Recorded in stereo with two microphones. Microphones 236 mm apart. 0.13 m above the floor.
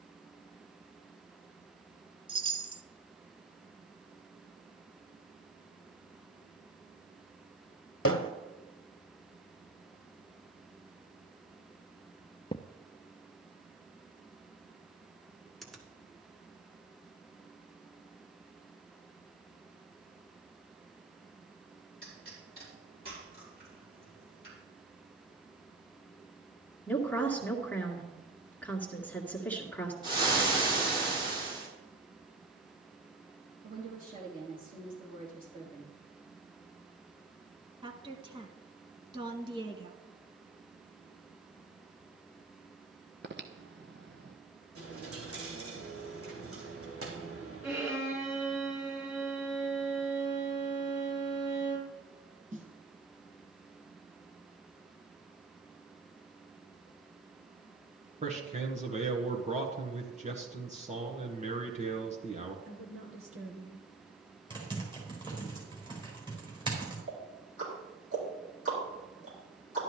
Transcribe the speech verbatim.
No cross, no crown. Constance had sufficient cross. The window was shut again as soon as the words were spoken. Chapter ten. Don Diego. Fresh cans of ale were brought, and with jest and song and merry tales the hour. I would not disturb you.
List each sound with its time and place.
2.3 s a chime: 20° right (ahead or behind), 0.6 m
8.1 s hammering: 65° left (ahead or behind), 1.0 m
12.5 s a thud: 20° left (ahead or behind), 0.5 m
15.6 s a finger snap: centre (ahead or behind), 1.6 m
22.0 s a pop: 55° right (ahead or behind), 4.5 m
26.9 s a woman speaking: 5° left (ahead or behind), 2.0 m
30.0 s frying: 20° right (ahead or behind), 3 m
33.6 s a woman speaking: 35° right (ahead or behind), 5 m
37.8 s a woman speaking: 20° right (ahead or behind), 1.1 m
43.2 s breathing: 50° right (ahead or behind), 0.9 m
44.8 s a dropped coin: 70° right (ahead or behind), 2.5 m
47.6 s a violin: 10° right (ahead or behind), 6 m
52.5 s a snare drum: 30° right (ahead or behind), 1.2 m
58.2 s a man speaking: 30° right (ahead or behind), 1.6 m
62.6 s a woman speaking: 65° right (ahead or behind), 3 m
64.5 s typing on a keyboard: 20° right (ahead or behind), 4.5 m
67.1 s ticking: 70° right (ahead or behind), 4.5 m